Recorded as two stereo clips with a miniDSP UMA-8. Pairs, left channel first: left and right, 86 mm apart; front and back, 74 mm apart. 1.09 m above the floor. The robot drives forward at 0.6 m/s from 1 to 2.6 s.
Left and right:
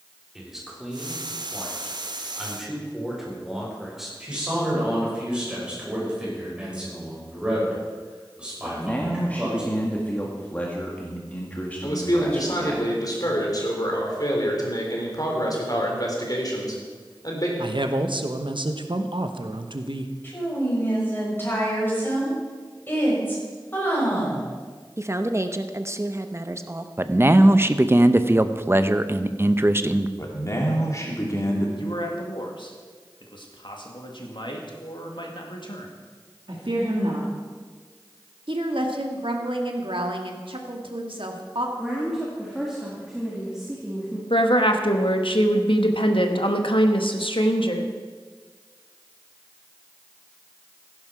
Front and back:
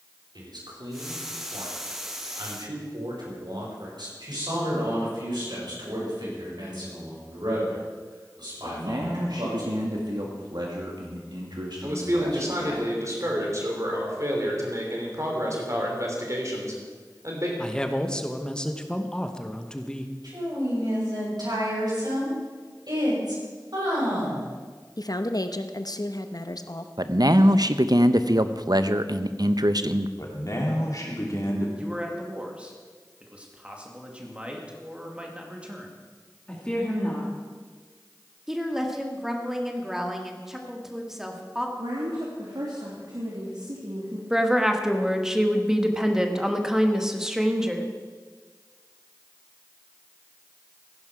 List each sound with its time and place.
0.3 s a man speaking: 175° right, 4 m
4.2 s a man speaking: 170° right, 6.5 m
8.6 s a man speaking: 160° left, 1.6 m
11.8 s a man speaking: 135° left, 3.5 m
17.6 s a man speaking: 80° right, 1.0 m
20.2 s a woman speaking: 155° left, 6 m
25.0 s a woman speaking: 35° right, 0.9 m
27.0 s a man speaking: 150° right, 0.7 m
30.2 s a man speaking: 40° left, 3 m
31.8 s a man speaking: 105° left, 2 m
36.5 s a woman speaking: 75° right, 2.5 m
38.5 s a woman speaking: 95° right, 1.8 m
41.8 s a woman speaking: 175° right, 2.5 m
44.3 s a woman speaking: 95° left, 1.3 m